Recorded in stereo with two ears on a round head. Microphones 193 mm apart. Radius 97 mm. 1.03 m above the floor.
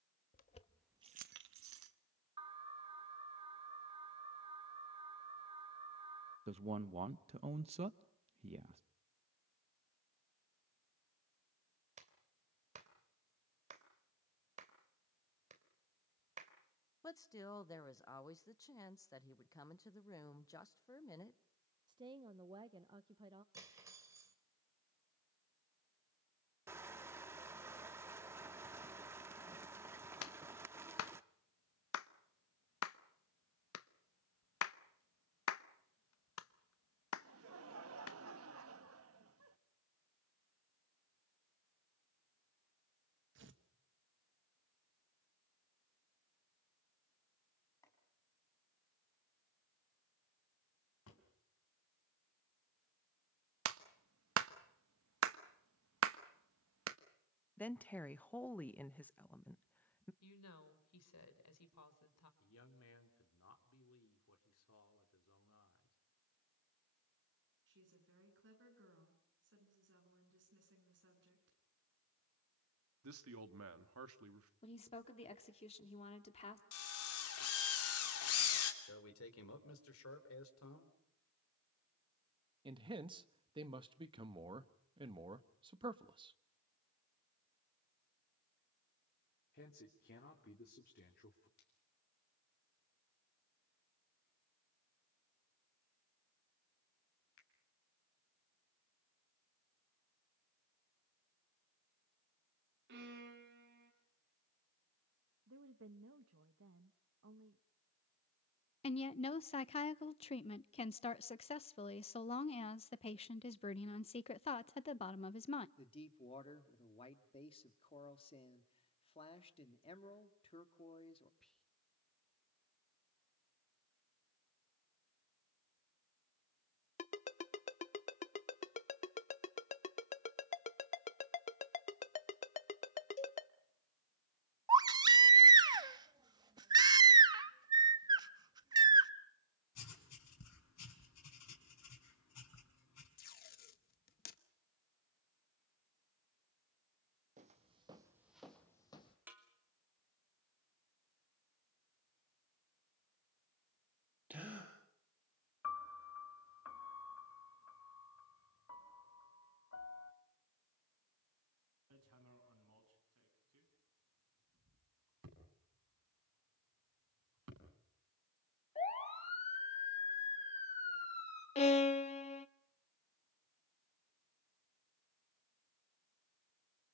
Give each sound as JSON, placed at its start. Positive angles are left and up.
{"t": 0.3, "sound": "keys jangling", "side_deg": 40, "distance_m": 1.1}
{"t": 2.4, "sound": "an alarm", "side_deg": -25, "distance_m": 3.5}
{"t": 6.5, "sound": "a man speaking", "side_deg": -30, "distance_m": 0.8}
{"t": 12.0, "sound": "a clap", "side_deg": -35, "distance_m": 3.0}
{"t": 17.0, "sound": "a woman speaking", "side_deg": 15, "distance_m": 0.8}
{"t": 21.9, "sound": "a woman speaking", "side_deg": -20, "distance_m": 0.8}
{"t": 23.5, "sound": "cutlery clinking", "side_deg": -15, "distance_m": 2.0}
{"t": 26.7, "sound": "crushing", "side_deg": -10, "distance_m": 0.6}
{"t": 30.2, "sound": "a clap", "side_deg": 70, "distance_m": 0.9}
{"t": 37.1, "sound": "laughter", "side_deg": -70, "distance_m": 1.4}
{"t": 43.4, "sound": "tearing paper", "side_deg": -60, "distance_m": 1.6}
{"t": 47.8, "sound": "chopping", "side_deg": 15, "distance_m": 5.5}
{"t": 51.1, "sound": "a drawer", "side_deg": 75, "distance_m": 4.0}
{"t": 53.6, "sound": "a clap", "side_deg": -70, "distance_m": 1.4}
{"t": 57.6, "sound": "a woman speaking", "side_deg": 10, "distance_m": 0.6}
{"t": 60.2, "sound": "a woman speaking", "side_deg": 80, "distance_m": 4.0}
{"t": 62.4, "sound": "a man speaking", "side_deg": 75, "distance_m": 4.0}
{"t": 67.7, "sound": "a woman speaking", "side_deg": -60, "distance_m": 10.0}
{"t": 73.0, "sound": "a man speaking", "side_deg": -70, "distance_m": 2.0}
{"t": 74.6, "sound": "a woman speaking", "side_deg": 30, "distance_m": 2.5}
{"t": 76.7, "sound": "a drill", "side_deg": 80, "distance_m": 3.5}
{"t": 78.8, "sound": "a man speaking", "side_deg": 70, "distance_m": 4.5}
{"t": 82.7, "sound": "a man speaking", "side_deg": -25, "distance_m": 1.3}
{"t": 89.5, "sound": "a man speaking", "side_deg": 45, "distance_m": 3.0}
{"t": 91.6, "sound": "a splash", "side_deg": 50, "distance_m": 7.0}
{"t": 97.4, "sound": "a finger snap", "side_deg": 60, "distance_m": 4.5}
{"t": 102.9, "sound": "a violin", "side_deg": -50, "distance_m": 4.0}
{"t": 105.5, "sound": "a woman speaking", "side_deg": -65, "distance_m": 1.5}
{"t": 108.8, "sound": "a woman speaking", "side_deg": 30, "distance_m": 0.6}
{"t": 115.8, "sound": "a man speaking", "side_deg": 25, "distance_m": 2.0}
{"t": 121.4, "sound": "whispering", "side_deg": 0, "distance_m": 1.2}
{"t": 127.0, "sound": "a ringtone", "side_deg": 35, "distance_m": 0.7}
{"t": 133.2, "sound": "a cowbell", "side_deg": 35, "distance_m": 1.6}
{"t": 134.7, "sound": "a baby crying", "side_deg": -20, "distance_m": 0.7}
{"t": 139.8, "sound": "writing", "side_deg": 85, "distance_m": 6.0}
{"t": 143.2, "sound": "tape being pulled", "side_deg": 45, "distance_m": 1.1}
{"t": 147.4, "sound": "footsteps", "side_deg": -35, "distance_m": 2.5}
{"t": 149.3, "sound": "a snare drum", "side_deg": -10, "distance_m": 3.0}
{"t": 154.3, "sound": "a gasp", "side_deg": -5, "distance_m": 6.5}
{"t": 155.6, "sound": "a piano", "side_deg": 70, "distance_m": 2.0}
{"t": 161.9, "sound": "hammering", "side_deg": -85, "distance_m": 7.5}
{"t": 168.8, "sound": "a siren", "side_deg": 30, "distance_m": 3.5}
{"t": 171.6, "sound": "a violin", "side_deg": 30, "distance_m": 1.0}